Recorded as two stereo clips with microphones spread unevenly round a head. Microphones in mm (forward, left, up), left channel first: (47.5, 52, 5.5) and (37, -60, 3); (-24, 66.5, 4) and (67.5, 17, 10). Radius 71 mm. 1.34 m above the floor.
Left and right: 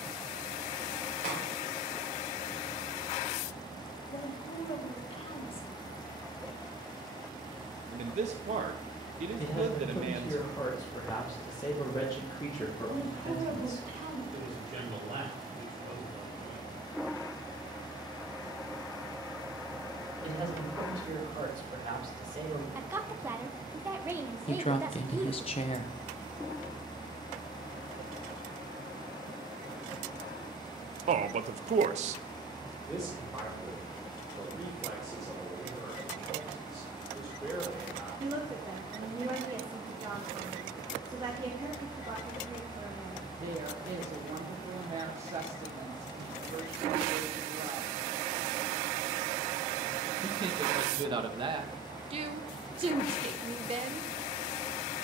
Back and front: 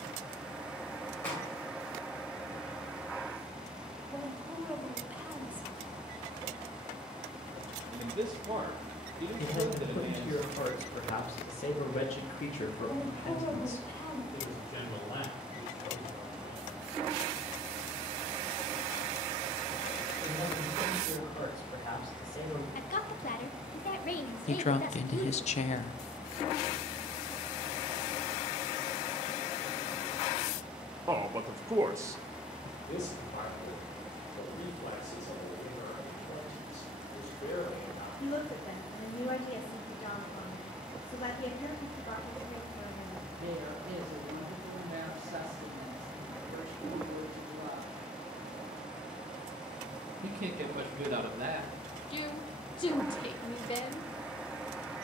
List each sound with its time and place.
1.2 s a crack: 130° right, 3 m
4.1 s a woman speaking: 45° left, 1.8 m
7.9 s a man speaking: 85° right, 0.6 m
9.4 s a man speaking: 155° left, 1.1 m
12.9 s a woman speaking: 135° right, 3 m
14.3 s a man speaking: 145° right, 5 m
20.2 s a man speaking: 145° right, 5 m
22.8 s a woman speaking: 170° right, 0.6 m
24.5 s a woman speaking: 140° left, 0.6 m
31.1 s a man speaking: 95° right, 0.5 m
32.9 s a man speaking: 175° left, 3 m
38.2 s a woman speaking: 160° right, 1.0 m
43.4 s a woman speaking: 65° right, 1.2 m
50.2 s a man speaking: 50° right, 1.3 m
52.1 s a woman speaking: 150° right, 0.6 m